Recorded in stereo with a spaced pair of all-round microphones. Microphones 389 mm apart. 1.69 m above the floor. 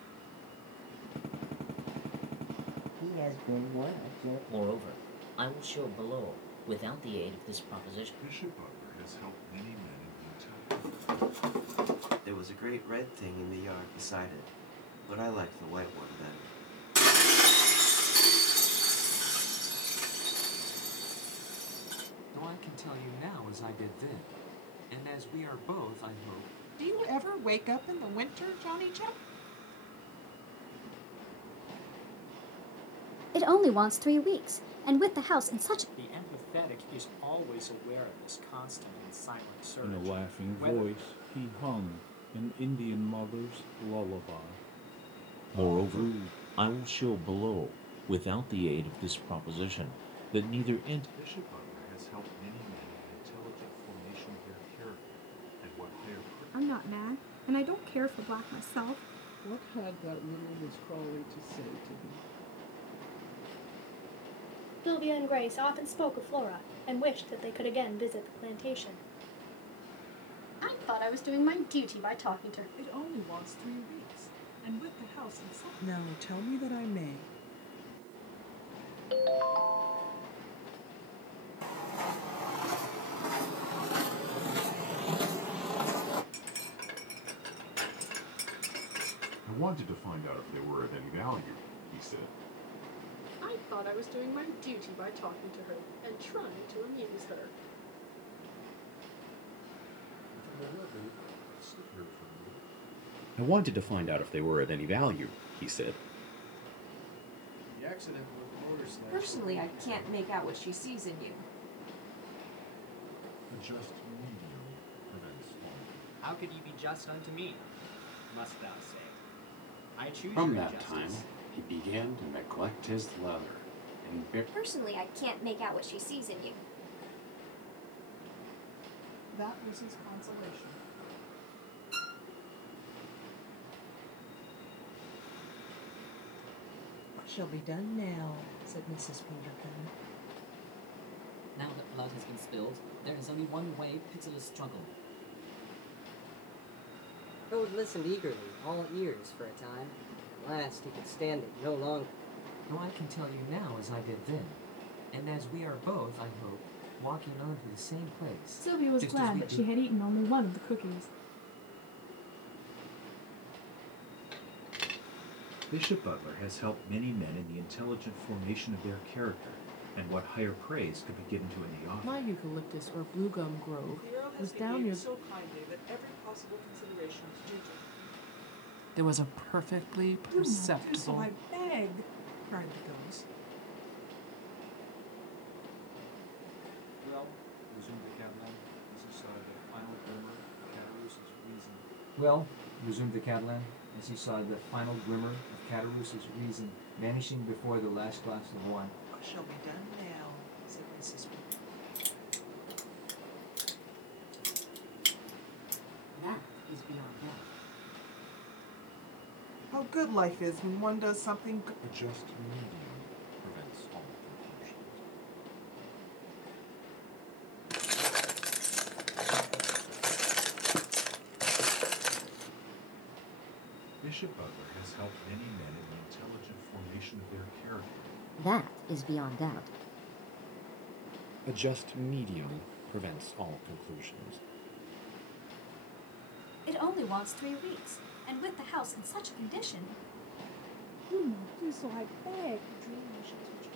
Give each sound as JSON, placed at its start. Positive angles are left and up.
{"t": 1.1, "sound": "a gunshot", "side_deg": -15, "distance_m": 0.5}
{"t": 3.0, "sound": "a man speaking", "side_deg": -75, "distance_m": 0.7}
{"t": 4.5, "sound": "a man speaking", "side_deg": -15, "distance_m": 1.8}
{"t": 8.2, "sound": "a man speaking", "side_deg": -90, "distance_m": 4.0}
{"t": 10.7, "sound": "running footsteps", "side_deg": -50, "distance_m": 2.5}
{"t": 12.2, "sound": "a man speaking", "side_deg": -85, "distance_m": 2.5}
{"t": 16.9, "sound": "dishes clattering", "side_deg": -50, "distance_m": 3.0}
{"t": 22.3, "sound": "a man speaking", "side_deg": 60, "distance_m": 1.2}
{"t": 26.8, "sound": "a woman speaking", "side_deg": -55, "distance_m": 0.8}
{"t": 33.3, "sound": "a woman speaking", "side_deg": -10, "distance_m": 0.8}
{"t": 36.0, "sound": "a man speaking", "side_deg": 50, "distance_m": 1.3}
{"t": 39.8, "sound": "a man speaking", "side_deg": -15, "distance_m": 0.8}
{"t": 45.5, "sound": "a man speaking", "side_deg": -15, "distance_m": 0.6}
{"t": 51.2, "sound": "a man speaking", "side_deg": -85, "distance_m": 4.0}
{"t": 56.5, "sound": "a woman speaking", "side_deg": -45, "distance_m": 0.7}
{"t": 59.4, "sound": "a woman speaking", "side_deg": 20, "distance_m": 0.9}
{"t": 64.8, "sound": "a woman speaking", "side_deg": 15, "distance_m": 1.8}
{"t": 70.6, "sound": "a woman speaking", "side_deg": 65, "distance_m": 1.3}
{"t": 72.8, "sound": "a woman speaking", "side_deg": -65, "distance_m": 3.0}
{"t": 75.8, "sound": "a woman speaking", "side_deg": 25, "distance_m": 0.6}
{"t": 79.1, "sound": "a ringtone", "side_deg": -35, "distance_m": 1.2}
{"t": 81.6, "sound": "footsteps", "side_deg": -60, "distance_m": 3.5}
{"t": 86.3, "sound": "cutlery clinking", "side_deg": -30, "distance_m": 2.5}
{"t": 89.5, "sound": "a man speaking", "side_deg": -65, "distance_m": 1.3}
{"t": 93.4, "sound": "a woman speaking", "side_deg": -45, "distance_m": 2.5}
{"t": 100.3, "sound": "a man speaking", "side_deg": -35, "distance_m": 2.0}
{"t": 103.4, "sound": "a man speaking", "side_deg": -20, "distance_m": 0.7}
{"t": 107.8, "sound": "a man speaking", "side_deg": -85, "distance_m": 2.5}
{"t": 109.1, "sound": "a woman speaking", "side_deg": -70, "distance_m": 2.0}
{"t": 113.5, "sound": "a man speaking", "side_deg": -35, "distance_m": 1.7}
{"t": 116.2, "sound": "a man speaking", "side_deg": -45, "distance_m": 1.6}
{"t": 120.3, "sound": "a man speaking", "side_deg": -65, "distance_m": 3.0}
{"t": 124.5, "sound": "a woman speaking", "side_deg": -80, "distance_m": 2.5}
{"t": 129.3, "sound": "a woman speaking", "side_deg": -75, "distance_m": 1.2}
{"t": 131.9, "sound": "a violin", "side_deg": -40, "distance_m": 4.0}
{"t": 137.2, "sound": "a woman speaking", "side_deg": 25, "distance_m": 1.4}
{"t": 141.6, "sound": "a man speaking", "side_deg": -65, "distance_m": 1.9}
{"t": 147.5, "sound": "a man speaking", "side_deg": 5, "distance_m": 1.4}
{"t": 152.7, "sound": "a man speaking", "side_deg": -60, "distance_m": 1.3}
{"t": 158.6, "sound": "a woman speaking", "side_deg": 45, "distance_m": 1.1}
{"t": 164.3, "sound": "a dropped coin", "side_deg": -5, "distance_m": 1.3}
{"t": 165.7, "sound": "a man speaking", "side_deg": -45, "distance_m": 1.4}
{"t": 172.0, "sound": "a woman speaking", "side_deg": 5, "distance_m": 1.0}
{"t": 174.0, "sound": "a woman speaking", "side_deg": -80, "distance_m": 3.5}
{"t": 179.0, "sound": "a woman speaking", "side_deg": -70, "distance_m": 0.6}
{"t": 180.3, "sound": "a woman speaking", "side_deg": -70, "distance_m": 1.6}
{"t": 187.0, "sound": "a man speaking", "side_deg": -90, "distance_m": 3.5}
{"t": 192.2, "sound": "a man speaking", "side_deg": -65, "distance_m": 1.6}
{"t": 199.1, "sound": "a woman speaking", "side_deg": -45, "distance_m": 3.5}
{"t": 201.5, "sound": "crushing", "side_deg": -55, "distance_m": 3.0}
{"t": 206.1, "sound": "a woman speaking", "side_deg": -75, "distance_m": 3.0}
{"t": 209.7, "sound": "a woman speaking", "side_deg": -55, "distance_m": 1.6}
{"t": 211.8, "sound": "a man speaking", "side_deg": -80, "distance_m": 1.4}
{"t": 217.7, "sound": "keys jangling", "side_deg": 0, "distance_m": 0.8}
{"t": 224.0, "sound": "a man speaking", "side_deg": -80, "distance_m": 2.0}
{"t": 228.4, "sound": "a woman speaking", "side_deg": 10, "distance_m": 0.7}
{"t": 231.5, "sound": "a man speaking", "side_deg": -20, "distance_m": 0.9}
{"t": 236.7, "sound": "a woman speaking", "side_deg": 60, "distance_m": 1.4}
{"t": 241.1, "sound": "a woman speaking", "side_deg": -10, "distance_m": 0.6}
{"t": 242.7, "sound": "a woman speaking", "side_deg": -40, "distance_m": 3.5}